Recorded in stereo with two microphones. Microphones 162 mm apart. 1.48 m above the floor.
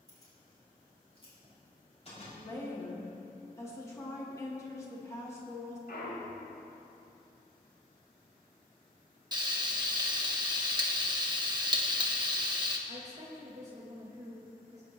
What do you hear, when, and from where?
0.1 s keys jangling: 20° left (ahead or behind), 4 m; by 2.3 s 45° left (ahead or behind), 6.5 m
2.4 s a woman speaking: 20° left (ahead or behind), 3 m
5.9 s a clunk: 85° left, 4.5 m
9.3 s frying: 30° right (ahead or behind), 1.2 m
12.9 s a woman speaking: 45° right (ahead or behind), 2.0 m